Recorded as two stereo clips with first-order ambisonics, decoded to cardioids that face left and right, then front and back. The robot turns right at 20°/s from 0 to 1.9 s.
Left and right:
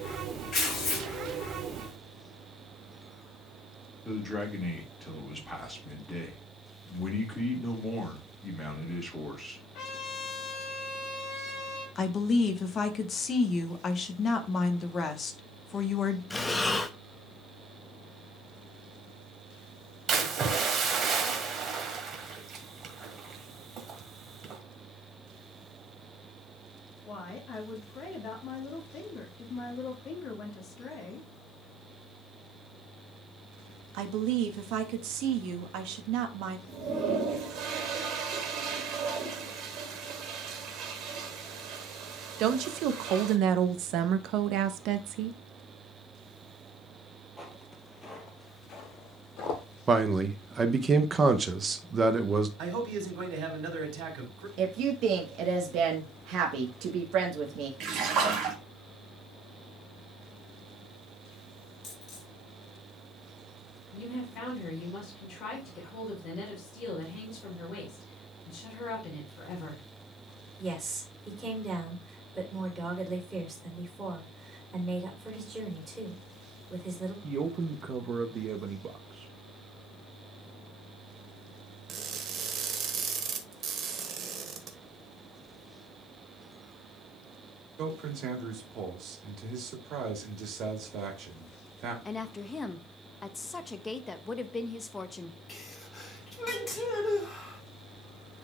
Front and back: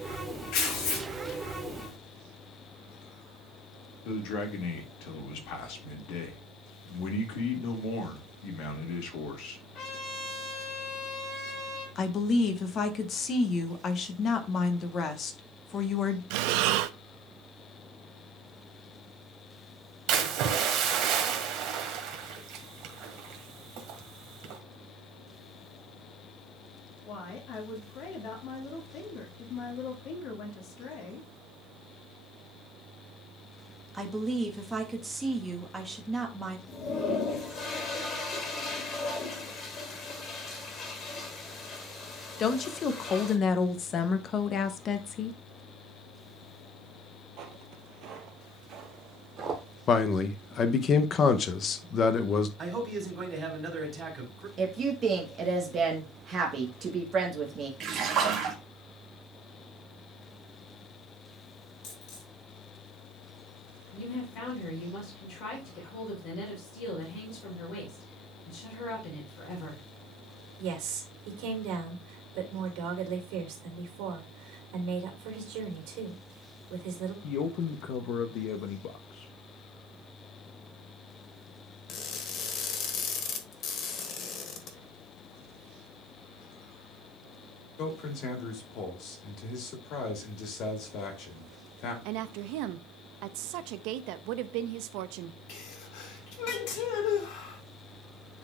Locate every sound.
0.5 s tearing paper: 20° left, 3 m; by 1.1 s 35° left, 3 m
4.0 s a man speaking: straight ahead, 1.8 m
9.7 s a trumpet: 45° left, 4.5 m
11.9 s a woman speaking: 35° left, 0.9 m
16.3 s breathing: 170° left, 0.5 m
20.1 s a splash: 145° right, 1.5 m
27.1 s a woman speaking: 35° left, 1.7 m
33.9 s a woman speaking: 95° right, 1.2 m
36.7 s a toilet flushing: 55° right, 1.9 m
42.4 s a woman speaking: 55° right, 0.6 m
47.4 s footsteps: 175° right, 1.3 m; by 49.6 s 120° left, 1.8 m
49.9 s a man speaking: 35° right, 0.5 m
52.6 s a man speaking: 110° right, 3 m
54.6 s a woman speaking: 120° right, 1.1 m
57.8 s a splash: 125° right, 1.6 m
61.8 s a dropped coin: 35° left, 4.5 m
63.9 s a woman speaking: 30° left, 3.5 m
70.6 s a woman speaking: 165° right, 2.5 m
77.2 s a man speaking: 30° right, 0.7 m
81.9 s crushing: 40° right, 1.2 m
87.8 s a man speaking: 40° right, 1.8 m
92.0 s a woman speaking: 165° left, 0.6 m
95.5 s a sneeze: 15° left, 3 m